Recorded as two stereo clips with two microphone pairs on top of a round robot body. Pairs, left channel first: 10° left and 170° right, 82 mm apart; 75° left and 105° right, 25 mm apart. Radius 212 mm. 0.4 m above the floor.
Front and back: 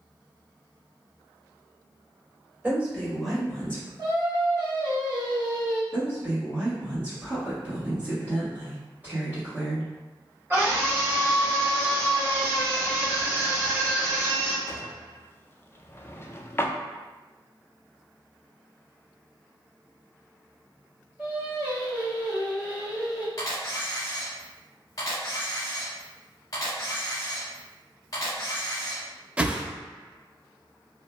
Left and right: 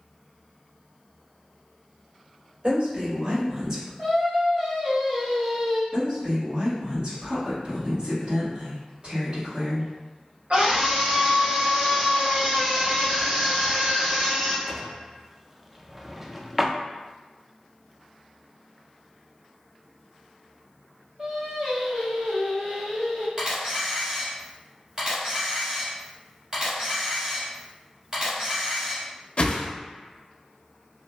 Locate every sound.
2.6 s a woman speaking: 100° right, 1.8 m; by 3.9 s 50° right, 1.3 m
4.0 s singing: 165° right, 1.5 m
5.9 s a woman speaking: 105° right, 1.7 m
10.5 s a scream: 115° right, 1.9 m
14.7 s a drawer: 35° right, 0.6 m
21.2 s singing: 105° right, 1.8 m
23.4 s a camera shutter: 40° right, 0.6 m
29.4 s a whoosh: 115° left, 0.6 m